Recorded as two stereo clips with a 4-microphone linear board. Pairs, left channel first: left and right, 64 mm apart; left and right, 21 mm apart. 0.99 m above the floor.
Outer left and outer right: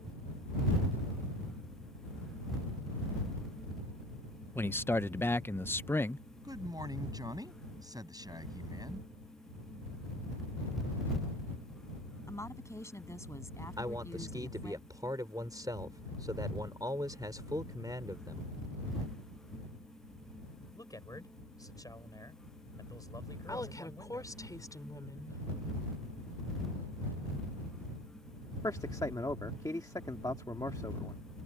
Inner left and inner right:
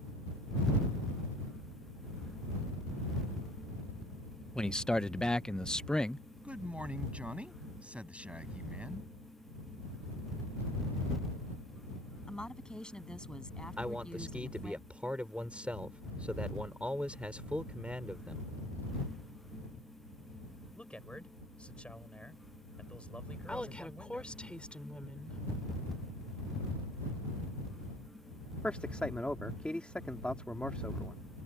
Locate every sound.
4.5 s a man speaking: 35° left (ahead or behind)
6.4 s a man speaking: 85° right
12.3 s a woman speaking: 45° left (ahead or behind)
13.8 s a man speaking: 80° right
20.8 s a man speaking: 70° left (ahead or behind)
23.5 s a woman speaking: 65° left (ahead or behind)
28.6 s a man speaking: 75° left (ahead or behind)